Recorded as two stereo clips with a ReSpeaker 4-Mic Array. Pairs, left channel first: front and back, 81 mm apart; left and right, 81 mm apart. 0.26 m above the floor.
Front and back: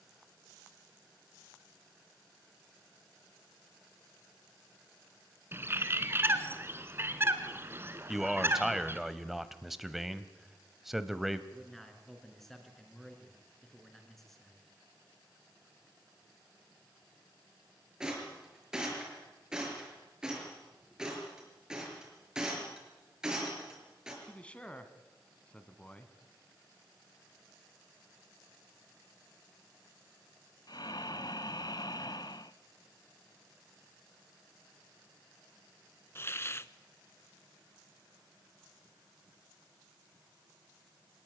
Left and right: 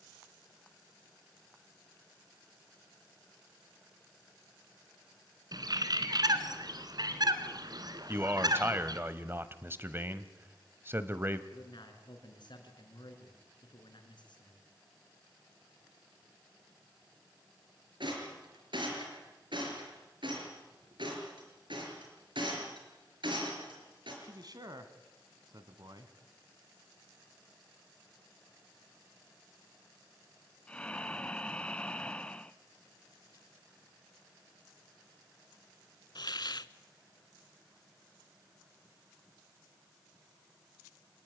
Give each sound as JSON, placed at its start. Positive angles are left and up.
{"t": 5.5, "sound": "a bird", "azimuth_deg": -120, "distance_m": 1.7}
{"t": 8.1, "sound": "a man speaking", "azimuth_deg": -95, "distance_m": 1.1}
{"t": 11.5, "sound": "a man speaking", "azimuth_deg": 85, "distance_m": 4.0}
{"t": 18.0, "sound": "a rattle", "azimuth_deg": -100, "distance_m": 5.0}
{"t": 24.2, "sound": "a man speaking", "azimuth_deg": -75, "distance_m": 2.0}
{"t": 30.7, "sound": "breathing", "azimuth_deg": 15, "distance_m": 0.6}
{"t": 36.1, "sound": "a hiss", "azimuth_deg": 60, "distance_m": 0.6}